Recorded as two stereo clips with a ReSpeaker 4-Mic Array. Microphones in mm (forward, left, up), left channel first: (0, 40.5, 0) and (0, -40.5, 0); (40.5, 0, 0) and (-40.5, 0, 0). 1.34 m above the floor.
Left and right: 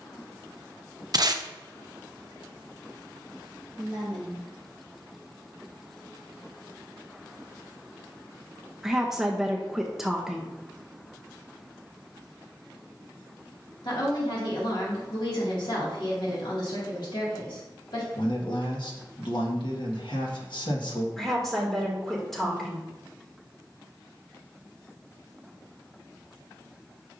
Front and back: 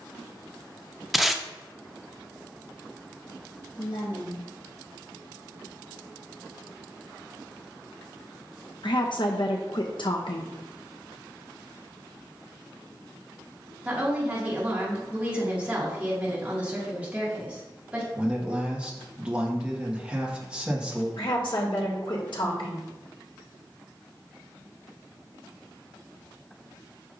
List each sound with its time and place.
1.1 s tape being pulled: 90° right, 0.6 m
3.8 s a woman speaking: 10° left, 1.3 m
8.8 s a woman speaking: 5° right, 0.7 m
13.8 s a woman speaking: 105° left, 2 m
18.1 s a man speaking: 105° left, 1.5 m
21.2 s a woman speaking: 5° left, 2.5 m